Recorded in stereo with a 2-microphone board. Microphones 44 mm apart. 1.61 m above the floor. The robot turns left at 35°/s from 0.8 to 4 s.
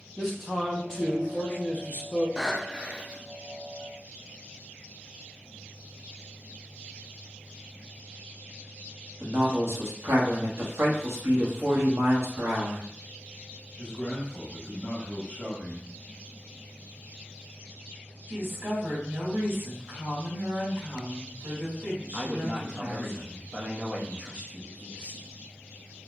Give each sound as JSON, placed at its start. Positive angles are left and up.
{"t": 0.2, "sound": "a man speaking", "azimuth_deg": 165, "distance_m": 0.7}
{"t": 2.4, "sound": "breathing", "azimuth_deg": -20, "distance_m": 0.5}
{"t": 9.2, "sound": "a man speaking", "side_deg": -75, "distance_m": 1.1}
{"t": 13.8, "sound": "a man speaking", "side_deg": 25, "distance_m": 1.1}
{"t": 18.3, "sound": "a woman speaking", "side_deg": -55, "distance_m": 1.5}
{"t": 22.1, "sound": "a man speaking", "side_deg": -20, "distance_m": 0.8}